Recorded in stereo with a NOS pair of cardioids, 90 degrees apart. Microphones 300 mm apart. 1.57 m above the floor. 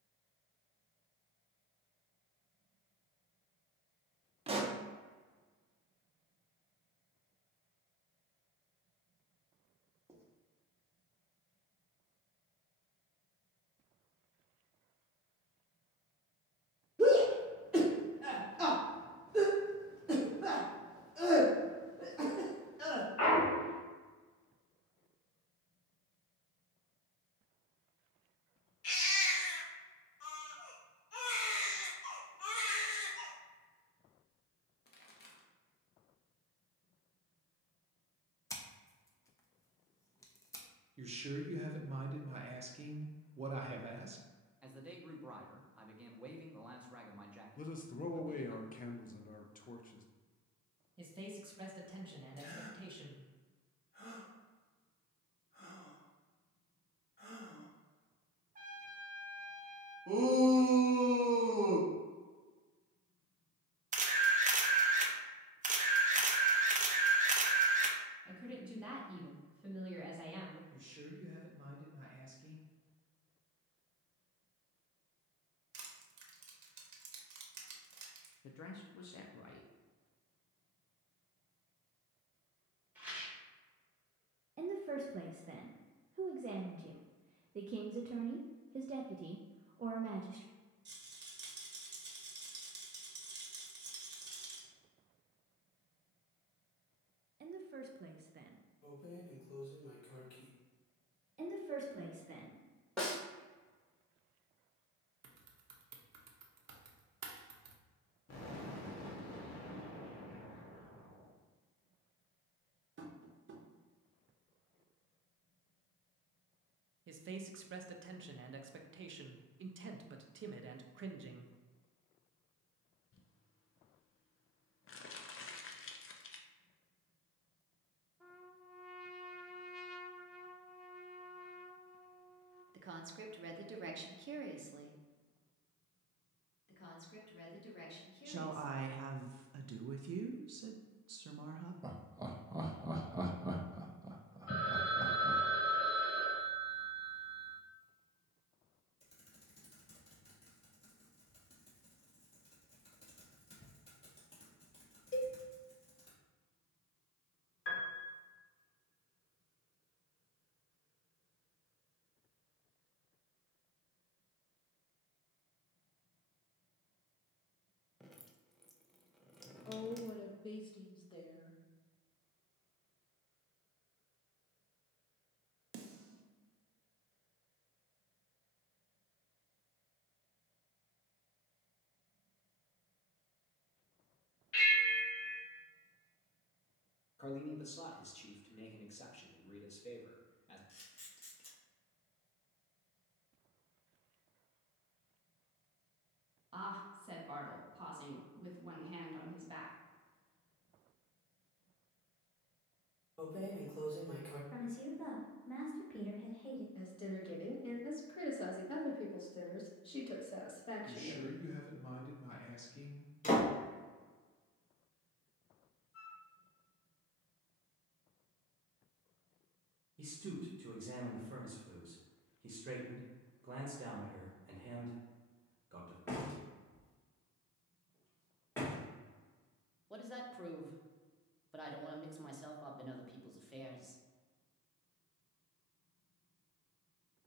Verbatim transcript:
You're sure you haven't minded my asking what I have asked? As the day grew brighter, I began waving the last rag of my jacket. Let us throw away our candles and our torches. His face expressed attention and expectation. Ooh! I couldn't do that even, familiar as I am. You sure you haven't minded my asking? The dress was set right. In the first place, then, who examined you? The king's attorney, his deputy, or a magistrate? In the first place, then. Opening and closing my card key. In the first place, then. His face expressed attention and expectation, intent but timid and cringing. The conscript read the direction curiously. The conscript read the direction curiously. Shall I have ado with you? Said Sir Marhav. Oh, what a basting's there. Carlini besought his chief to make an exception in Rita's favor, as Ah, said Bartle, pausing with one hand on his back. Opening and closing my card. From his youth up, Master Peter had hated as dinner giving and as criticizing other people's dinners. She took satisfaction. You sure you haven't minded my asking? He stooped to examine the furnace flues. He straightened, glanced down at her, and hemmed, got to. What does that prove? But I don't want to mix myself up in other people's affairs.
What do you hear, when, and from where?
4.5 s a pop: 20° right, 0.8 m
10.1 s writing: 10° right, 1.2 m
17.0 s a shout: 5° right, 1.3 m
23.2 s a clunk: 65° left, 1.4 m
28.8 s a baby crying: 55° left, 1.5 m
34.9 s a pop: 35° left, 1.1 m
38.5 s scissors: 10° left, 0.8 m
41.0 s a man speaking: 20° right, 0.9 m
44.6 s a man speaking: 5° right, 1.0 m
47.6 s a man speaking: 30° left, 0.6 m
51.0 s a man speaking: 15° right, 1.5 m
52.4 s a gasp: 30° left, 1.5 m
58.5 s a trumpet: 30° right, 0.8 m
60.1 s a shout: 30° right, 1.3 m
63.9 s a camera shutter: 25° right, 0.7 m
68.2 s a woman speaking: 5° right, 1.9 m
70.7 s a man speaking: 25° right, 1.2 m
75.7 s crushing: 70° right, 1.1 m
78.4 s a man speaking: 60° left, 0.6 m
83.0 s a rattle: 5° right, 1.6 m
84.6 s a woman speaking: 25° right, 0.5 m
90.8 s a rattle: 35° right, 1.1 m
97.4 s a woman speaking: 35° right, 0.5 m
98.8 s keys jangling: 65° left, 1.5 m
101.4 s a woman speaking: 25° right, 1.2 m
103.0 s a snare drum: 5° left, 1.8 m
105.2 s typing on a keyboard: 60° right, 0.9 m
108.3 s an explosion: 55° left, 1.4 m
113.0 s tapping: 40° right, 1.0 m
117.1 s a man speaking: 45° right, 0.7 m
123.1 s crumpling: 45° left, 0.6 m
128.2 s a trumpet: straight ahead, 0.6 m
132.7 s a woman speaking: 40° right, 0.8 m
136.7 s a woman speaking: 35° left, 1.7 m
138.2 s a woman speaking: 55° right, 0.5 m
141.8 s laughter: 10° right, 0.7 m
144.5 s a phone ringing: 65° left, 1.5 m
149.0 s typing on a keyboard: 20° left, 1.9 m
155.1 s a cowbell: 40° left, 0.8 m
157.7 s a piano: 45° left, 1.7 m
168.0 s dripping: straight ahead, 0.6 m
169.7 s a woman speaking: 15° left, 1.2 m
175.7 s a snare drum: 50° right, 0.7 m
184.5 s a bell: 55° left, 1.6 m
187.2 s a man speaking: 20° left, 1.4 m
190.7 s a camera shutter: 20° left, 1.6 m
196.5 s a woman speaking: 15° right, 1.6 m
203.2 s keys jangling: 5° left, 1.7 m
204.5 s a woman speaking: 5° left, 1.8 m
206.8 s a woman speaking: 20° left, 1.6 m
210.8 s a man speaking: 20° left, 1.7 m
213.2 s a door slam: 25° left, 1.6 m
215.9 s a flute: 55° left, 1.1 m
220.0 s a man speaking: 30° right, 1.2 m
226.1 s a door slam: 10° left, 1.6 m
229.9 s a woman speaking: straight ahead, 1.2 m